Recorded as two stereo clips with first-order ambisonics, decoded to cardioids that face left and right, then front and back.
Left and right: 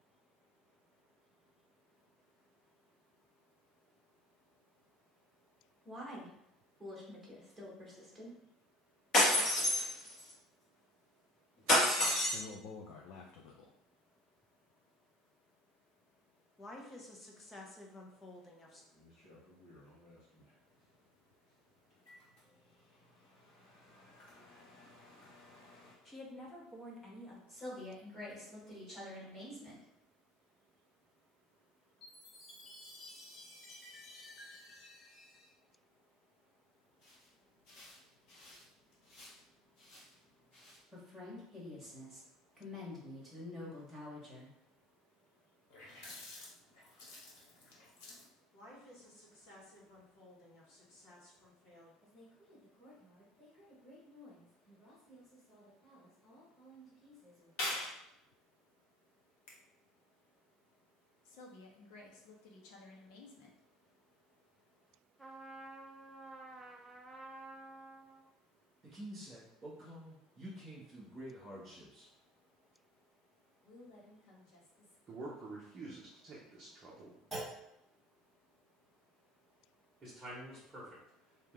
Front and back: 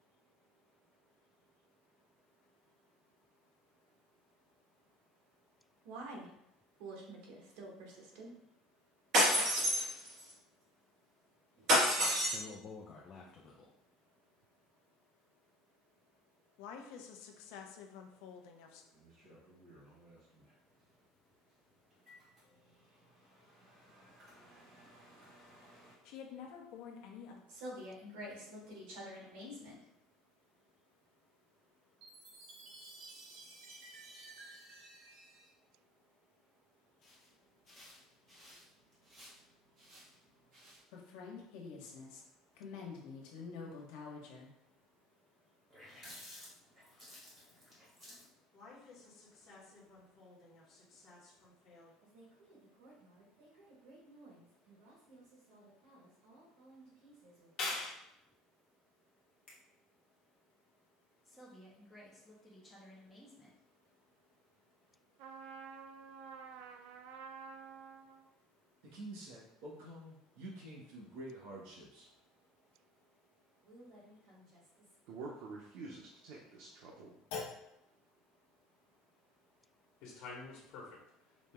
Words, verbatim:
Why? Foolish Mattia, still persisted. General Beauregard laughed a little. Life is a successive unfolding of... Miss Shepherd, we are on last minute. She had never borne any of... Sylvia and Grace looked at each other in amazement. For frank hideousness, commend me to the noble dowager. Life is a successive unfolding of success from failure. As they quitted the courtyard, they heard a great noise, and Graciosa saw the palace all falling to pieces with... Sylvia and Grace looked at each other in amazement. The king said, "O come, you came through great hardships. We'll let him come just the same." The worker refuses to take this trouble. His timing was perfect.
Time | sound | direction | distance
5.8 | a woman speaking | 175° right | 1.2 m
9.1 | breaking glass | 135° left | 2 m
12.3 | a man speaking | 60° left | 0.5 m
16.6 | a woman speaking | 15° left | 0.7 m
18.9 | a man speaking | 125° left | 1.7 m
20.6 | a microwave | 120° left | 2 m
26.1 | a woman speaking | 10° left | 1.0 m
27.5 | a woman speaking | 170° left | 2.5 m
32.0 | a chime | 155° left | 1.0 m
37.0 | footsteps | 55° left | 1.8 m
40.9 | a woman speaking | straight ahead | 1.3 m
45.7 | a running tap | 100° left | 1.7 m
48.5 | a woman speaking | 65° left | 1.5 m
52.0 | a woman speaking | straight behind | 1.9 m
57.6 | a clap | 55° left | 1.5 m
59.5 | a finger snap | 75° left | 1.2 m
61.2 | a woman speaking | 85° left | 1.2 m
65.2 | a trumpet | 175° right | 0.5 m
68.8 | a man speaking | 165° right | 1.8 m
73.6 | a woman speaking | 120° left | 2 m
75.1 | a man speaking | 155° right | 0.7 m
77.3 | a clunk | 10° right | 1.1 m
80.0 | a man speaking | 10° right | 1.3 m